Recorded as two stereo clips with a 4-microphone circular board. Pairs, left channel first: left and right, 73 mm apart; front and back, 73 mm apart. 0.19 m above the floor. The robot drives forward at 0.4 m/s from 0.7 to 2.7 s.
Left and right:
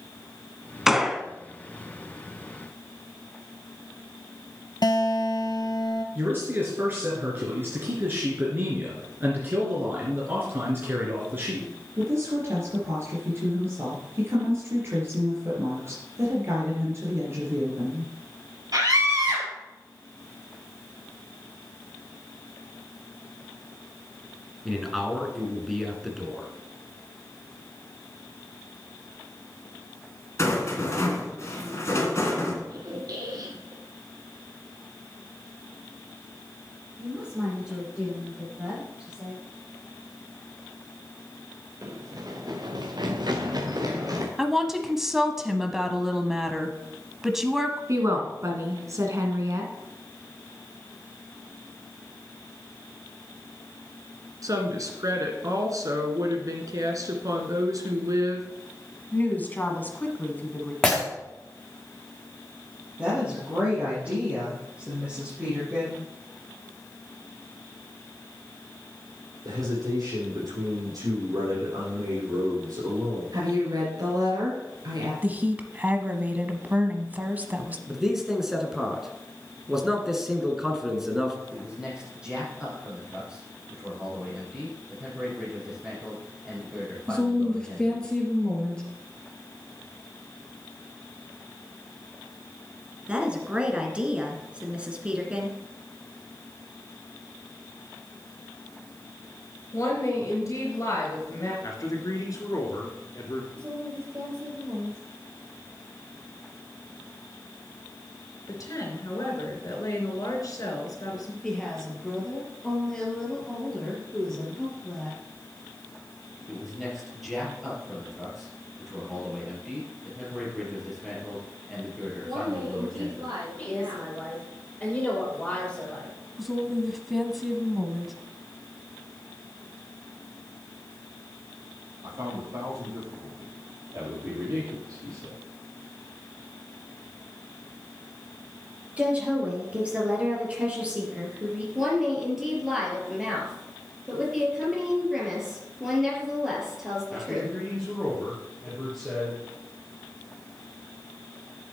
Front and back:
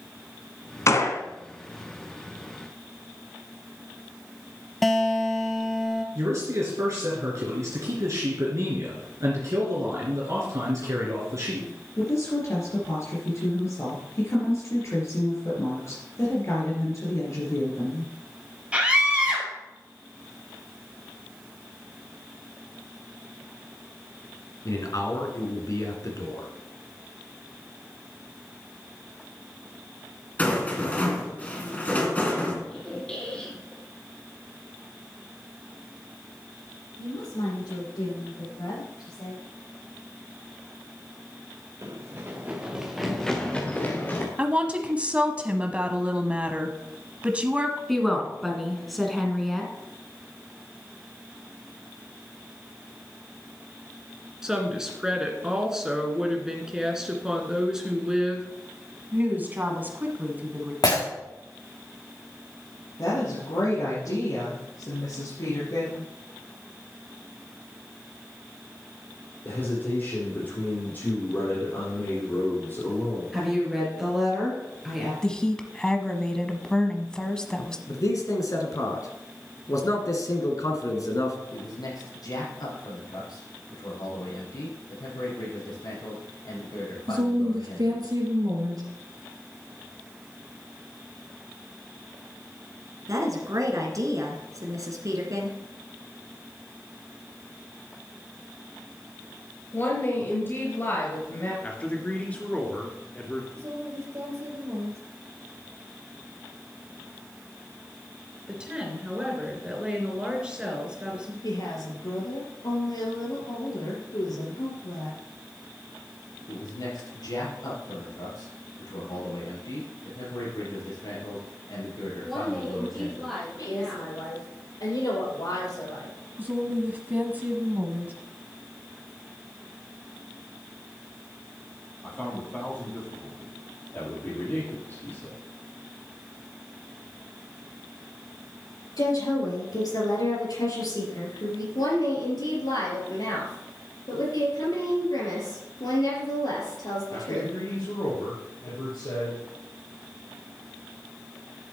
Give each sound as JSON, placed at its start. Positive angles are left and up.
{"t": 0.9, "sound": "a gunshot", "azimuth_deg": -5, "distance_m": 0.9}
{"t": 4.8, "sound": "a guitar", "azimuth_deg": 90, "distance_m": 0.8}
{"t": 6.2, "sound": "a man speaking", "azimuth_deg": -145, "distance_m": 3.0}
{"t": 12.0, "sound": "a woman speaking", "azimuth_deg": -40, "distance_m": 3.5}
{"t": 18.7, "sound": "a scream", "azimuth_deg": -110, "distance_m": 5.0}
{"t": 24.6, "sound": "a man speaking", "azimuth_deg": 0, "distance_m": 2.5}
{"t": 30.4, "sound": "a rattle", "azimuth_deg": 60, "distance_m": 2.0}
{"t": 32.6, "sound": "a squeak", "azimuth_deg": -75, "distance_m": 2.0}
{"t": 37.0, "sound": "a woman speaking", "azimuth_deg": -15, "distance_m": 6.0}
{"t": 41.8, "sound": "running footsteps", "azimuth_deg": -135, "distance_m": 2.5}
{"t": 44.4, "sound": "a woman speaking", "azimuth_deg": -165, "distance_m": 1.0}
{"t": 47.9, "sound": "a woman speaking", "azimuth_deg": -90, "distance_m": 2.5}
{"t": 54.4, "sound": "a woman speaking", "azimuth_deg": -100, "distance_m": 2.0}
{"t": 59.1, "sound": "a woman speaking", "azimuth_deg": 135, "distance_m": 1.7}
{"t": 60.8, "sound": "breaking glass", "azimuth_deg": 10, "distance_m": 6.0}
{"t": 63.0, "sound": "a woman speaking", "azimuth_deg": -25, "distance_m": 5.0}
{"t": 69.5, "sound": "a man speaking", "azimuth_deg": -55, "distance_m": 6.0}
{"t": 73.3, "sound": "a woman speaking", "azimuth_deg": -95, "distance_m": 4.0}
{"t": 75.2, "sound": "a woman speaking", "azimuth_deg": -65, "distance_m": 1.1}
{"t": 77.9, "sound": "a man speaking", "azimuth_deg": -5, "distance_m": 2.0}
{"t": 81.5, "sound": "a man speaking", "azimuth_deg": -15, "distance_m": 6.5}
{"t": 87.1, "sound": "a woman speaking", "azimuth_deg": 165, "distance_m": 3.0}
{"t": 93.1, "sound": "a woman speaking", "azimuth_deg": -160, "distance_m": 2.0}
{"t": 99.7, "sound": "a woman speaking", "azimuth_deg": 50, "distance_m": 3.5}
{"t": 101.6, "sound": "a man speaking", "azimuth_deg": 70, "distance_m": 2.5}
{"t": 103.5, "sound": "a woman speaking", "azimuth_deg": -140, "distance_m": 4.5}
{"t": 108.5, "sound": "a woman speaking", "azimuth_deg": 105, "distance_m": 3.0}
{"t": 111.4, "sound": "a woman speaking", "azimuth_deg": 10, "distance_m": 4.5}
{"t": 116.5, "sound": "a man speaking", "azimuth_deg": 0, "distance_m": 5.5}
{"t": 122.2, "sound": "a woman speaking", "azimuth_deg": -85, "distance_m": 4.0}
{"t": 123.6, "sound": "a woman speaking", "azimuth_deg": 15, "distance_m": 6.0}
{"t": 126.4, "sound": "a woman speaking", "azimuth_deg": -175, "distance_m": 1.0}
{"t": 132.0, "sound": "a man speaking", "azimuth_deg": -70, "distance_m": 5.0}
{"t": 133.9, "sound": "a man speaking", "azimuth_deg": -55, "distance_m": 6.0}
{"t": 139.0, "sound": "a woman speaking", "azimuth_deg": -20, "distance_m": 4.0}
{"t": 141.8, "sound": "a woman speaking", "azimuth_deg": -5, "distance_m": 5.0}
{"t": 147.1, "sound": "a man speaking", "azimuth_deg": 5, "distance_m": 4.0}